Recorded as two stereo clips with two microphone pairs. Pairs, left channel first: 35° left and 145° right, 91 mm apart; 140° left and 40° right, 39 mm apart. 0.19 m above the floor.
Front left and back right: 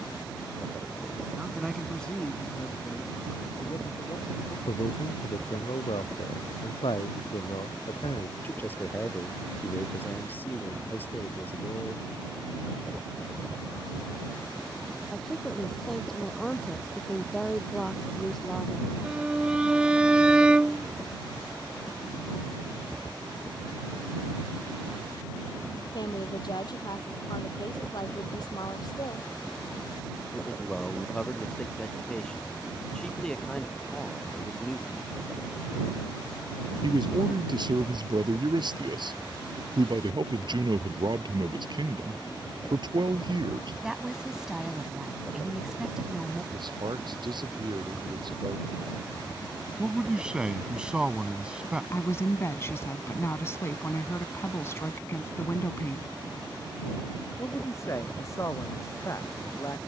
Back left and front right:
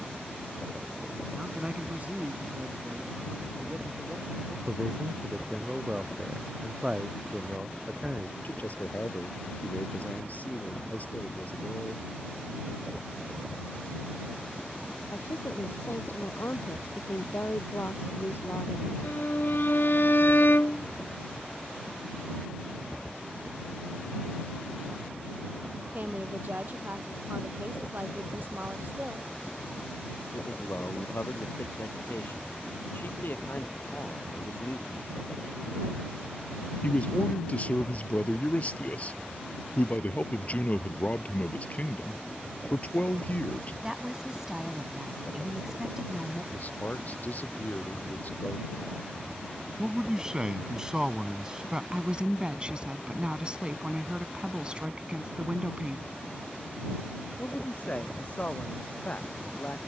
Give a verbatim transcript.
Not that I can perceive, replied the Fairy. Forget, forget, Provision for the general welfare implies general paternity to just her heritage. The wages I am receiving, I state, was for I frequently sank to my armpits between buried blocks of loose lava. Plainly, the judge who passes upon the case is likely to be smaller still. It was low and covered with thick vegetation, chiefly a kind of palm that was nuisance. He was ordered to serve his brother Eurystheus, who by the help of Juno had robbed him of his kingdom, for twelve years. That was his style of life, and he expected no more. The sparks disappeared in the explosion hall. What would you say if you saw one of the spectres? I was in bed, she said, but not asleep when I heard a pebble strike against the window pane. What would you say if you saw one of the spectres in a black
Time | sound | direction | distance
1.3 | a man speaking | 90° right | ?
4.7 | a man speaking | 30° left | ?
8.4 | a man speaking | 105° left | ?
15.1 | a woman speaking | 120° left | ?
19.0 | a violin | 140° left | ?
25.9 | a woman speaking | straight ahead | ?
30.3 | a man speaking | 120° left | ?
36.8 | a man speaking | 165° right | ?
43.8 | a woman speaking | 80° right | ?
46.5 | a man speaking | 170° right | ?
49.8 | a man speaking | 80° right | ?
51.9 | a woman speaking | 5° left | ?
57.4 | a man speaking | 95° left | ?